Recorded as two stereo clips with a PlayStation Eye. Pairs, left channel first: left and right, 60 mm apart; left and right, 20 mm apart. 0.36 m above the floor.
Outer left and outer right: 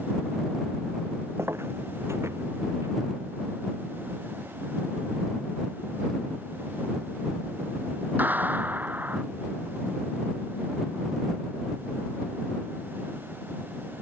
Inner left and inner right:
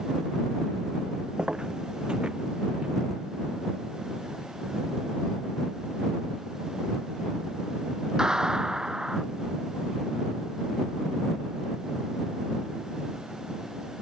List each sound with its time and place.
1.4 s footsteps: 50° right (ahead or behind)
8.2 s a gunshot: 30° right (ahead or behind)